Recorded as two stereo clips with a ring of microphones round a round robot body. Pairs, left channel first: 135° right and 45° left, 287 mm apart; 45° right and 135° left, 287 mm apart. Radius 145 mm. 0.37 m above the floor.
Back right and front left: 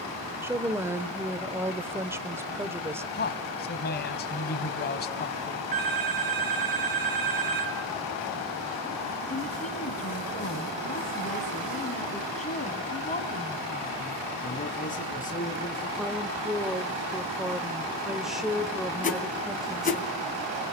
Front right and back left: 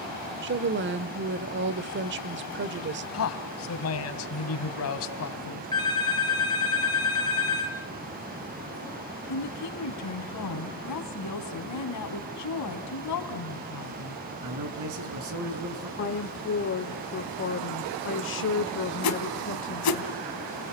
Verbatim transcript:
Chauvelin, who had all the Frenchman's prejudice. "Ah," said my aunt, knitting her brows thoughtfully. When the king returned home, Marcellus came out with joy to welcome him. "And what was it received me for?" I implored, poor pardon. I assured her of my repentance.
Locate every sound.
0.4 s a woman speaking: 120° left, 1.2 m
3.1 s a man speaking: 80° right, 2.5 m
5.7 s a phone ringing: 30° left, 4.5 m
9.3 s a woman speaking: 70° right, 3.5 m
14.4 s a man speaking: 160° left, 4.5 m
16.0 s a woman speaking: 45° right, 1.2 m
19.0 s a whoosh: 75° right, 2.5 m